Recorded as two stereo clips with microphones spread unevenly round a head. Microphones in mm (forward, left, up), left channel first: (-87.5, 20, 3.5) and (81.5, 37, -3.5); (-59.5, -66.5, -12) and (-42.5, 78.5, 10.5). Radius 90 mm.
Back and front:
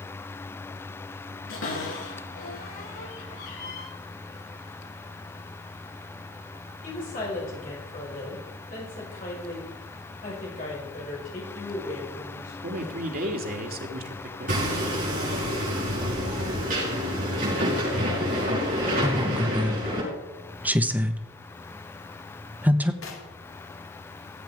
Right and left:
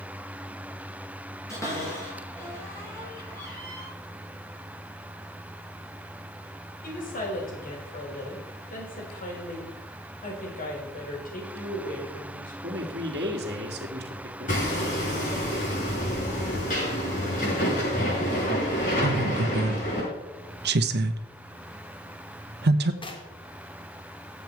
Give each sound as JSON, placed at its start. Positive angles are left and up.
{"t": 1.5, "sound": "a cupboard door", "azimuth_deg": -165, "distance_m": 8.5}
{"t": 6.8, "sound": "a woman speaking", "azimuth_deg": -125, "distance_m": 6.5}
{"t": 12.6, "sound": "a man speaking", "azimuth_deg": 40, "distance_m": 2.0}
{"t": 14.5, "sound": "hammering", "azimuth_deg": -45, "distance_m": 6.0}
{"t": 19.0, "sound": "a woman speaking", "azimuth_deg": 85, "distance_m": 1.0}
{"t": 23.0, "sound": "knocking", "azimuth_deg": -155, "distance_m": 2.0}